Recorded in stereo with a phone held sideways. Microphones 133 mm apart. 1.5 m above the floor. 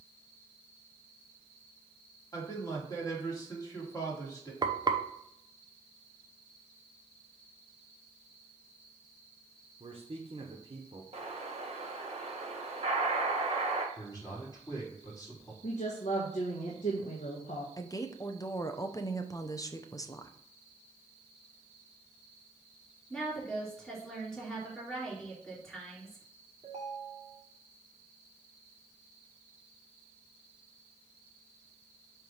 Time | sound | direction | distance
2.3 | a man speaking | 30° left (ahead or behind) | 3 m
4.6 | frying | 30° right (ahead or behind) | 0.8 m
9.8 | a man speaking | 45° right (ahead or behind) | 1.2 m
11.1 | an explosion | 50° right (ahead or behind) | 1.6 m
13.9 | a man speaking | 30° left (ahead or behind) | 4 m
15.6 | a woman speaking | 65° left (ahead or behind) | 1.3 m
17.8 | a woman speaking | 25° left (ahead or behind) | 0.7 m
23.1 | a woman speaking | 10° left (ahead or behind) | 3.5 m
26.6 | a ringtone | 50° right (ahead or behind) | 2 m